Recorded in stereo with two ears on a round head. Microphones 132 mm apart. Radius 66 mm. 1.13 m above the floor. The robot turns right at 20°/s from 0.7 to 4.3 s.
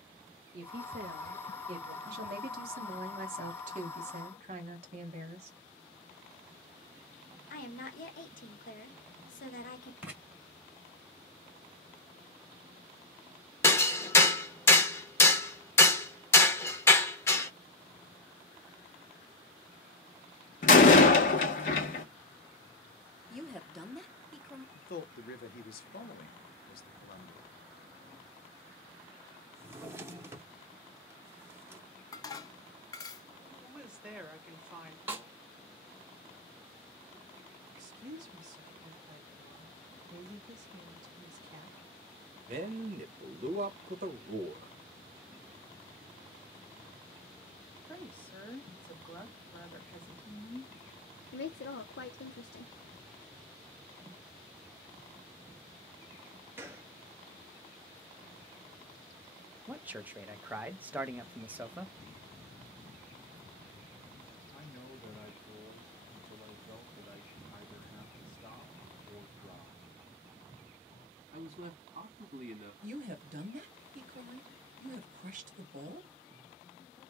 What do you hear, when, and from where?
0.5 s a woman speaking: 60° right (ahead or behind), 1.2 m; by 1.9 s 35° right (ahead or behind), 1.2 m
2.0 s a woman speaking: 95° right, 1.5 m; by 5.6 s 50° right, 1.5 m
7.5 s a woman speaking: 60° left (ahead or behind), 1.1 m
10.0 s writing: 10° right (ahead or behind), 1.7 m
13.6 s hammering: 20° left (ahead or behind), 0.8 m
20.6 s a door slam: 60° left (ahead or behind), 1.0 m
23.3 s a woman speaking: centre (ahead or behind), 0.9 m
24.8 s a man speaking: 65° left (ahead or behind), 0.6 m
29.6 s a drawer: 15° right (ahead or behind), 0.8 m
32.1 s dishes clattering: 25° left (ahead or behind), 0.6 m
33.6 s a woman speaking: 5° right (ahead or behind), 1.1 m
35.1 s a snare drum: 15° right (ahead or behind), 0.9 m
37.7 s a woman speaking: 30° right (ahead or behind), 0.8 m
42.5 s a man speaking: 50° right (ahead or behind), 1.1 m
47.9 s a woman speaking: 10° left (ahead or behind), 1.5 m
51.3 s a woman speaking: 90° left, 0.7 m
56.6 s a gunshot: 15° right (ahead or behind), 0.8 m
59.7 s a man speaking: 10° right (ahead or behind), 0.6 m
64.5 s a man speaking: 10° left (ahead or behind), 1.5 m
71.3 s a man speaking: 45° right (ahead or behind), 1.8 m
72.8 s a woman speaking: 55° right (ahead or behind), 1.0 m